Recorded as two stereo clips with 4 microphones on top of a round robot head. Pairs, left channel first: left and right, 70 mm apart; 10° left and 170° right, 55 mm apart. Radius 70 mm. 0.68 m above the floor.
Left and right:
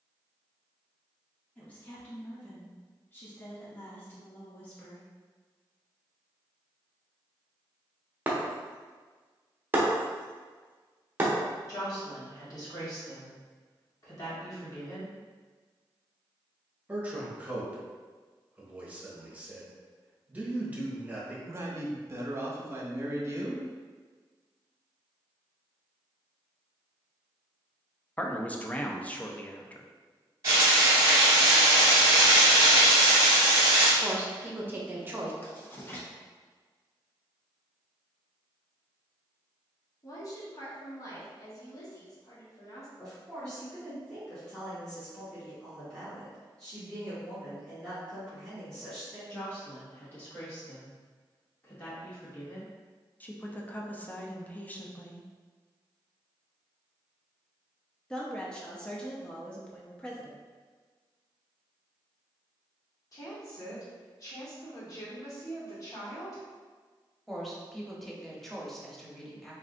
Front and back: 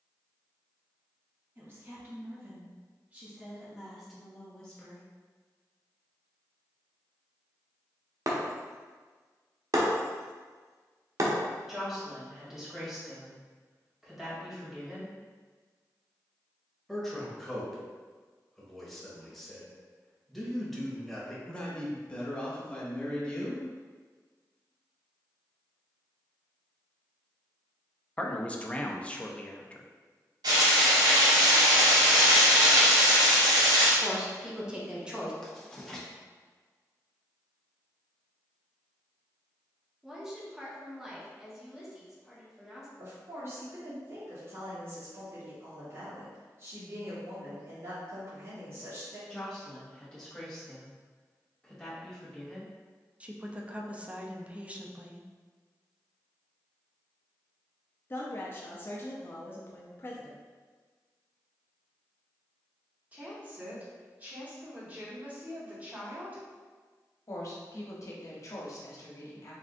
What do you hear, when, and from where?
1.6 s a woman speaking: 155° left, 1.9 m; by 5.1 s 50° left, 1.1 m
8.3 s breaking glass: 155° right, 0.7 m
11.7 s a woman speaking: 105° left, 1.8 m
16.9 s a man speaking: 70° right, 1.2 m
21.5 s a man speaking: 55° right, 0.9 m
28.2 s a man speaking: 45° left, 0.5 m
30.4 s frying: 150° right, 0.8 m
34.0 s a woman speaking: 110° right, 0.8 m
35.4 s writing: 80° left, 1.1 m
40.0 s a woman speaking: 110° left, 1.4 m
43.0 s a woman speaking: 165° left, 1.6 m
49.3 s a woman speaking: 80° left, 1.2 m
53.2 s a woman speaking: 140° left, 0.6 m
58.1 s a woman speaking: 20° left, 0.6 m
63.1 s a woman speaking: 130° left, 1.6 m
67.3 s a woman speaking: straight ahead, 1.0 m